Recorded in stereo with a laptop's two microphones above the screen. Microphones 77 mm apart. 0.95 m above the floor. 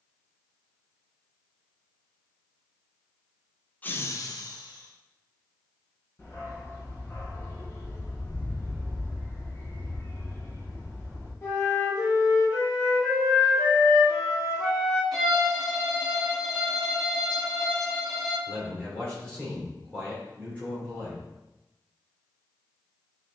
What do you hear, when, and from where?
3.8 s laughter: 20° left (ahead or behind), 1.0 m; by 4.9 s 60° left (ahead or behind), 1.4 m
6.2 s a dog barking: 35° left (ahead or behind), 2 m
11.4 s a flute: 40° left (ahead or behind), 2 m
15.1 s a violin: 5° left (ahead or behind), 2.5 m
18.5 s a man speaking: 20° left (ahead or behind), 3 m